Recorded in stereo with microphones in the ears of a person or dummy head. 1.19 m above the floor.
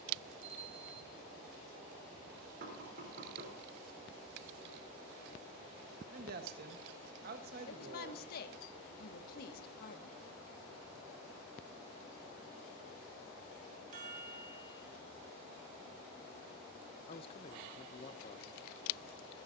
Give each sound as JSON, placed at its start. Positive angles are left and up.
{"t": 0.4, "sound": "a bell", "side_deg": -50, "distance_m": 3.5}
{"t": 2.6, "sound": "knocking", "side_deg": -55, "distance_m": 3.5}
{"t": 6.1, "sound": "a woman speaking", "side_deg": -50, "distance_m": 1.1}
{"t": 7.7, "sound": "a woman speaking", "side_deg": 55, "distance_m": 1.6}
{"t": 13.9, "sound": "a chime", "side_deg": -45, "distance_m": 2.5}
{"t": 17.1, "sound": "a man speaking", "side_deg": 30, "distance_m": 0.6}